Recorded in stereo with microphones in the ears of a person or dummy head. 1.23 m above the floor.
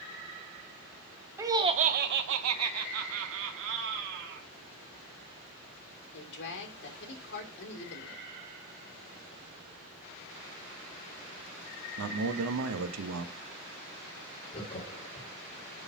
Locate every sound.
1.4 s laughter: 10° right (ahead or behind), 1.0 m; by 4.4 s 65° right (ahead or behind), 2.5 m
6.1 s a woman speaking: 65° left (ahead or behind), 3 m
12.0 s a man speaking: 80° right, 1.3 m
14.5 s laughter: 35° left (ahead or behind), 4 m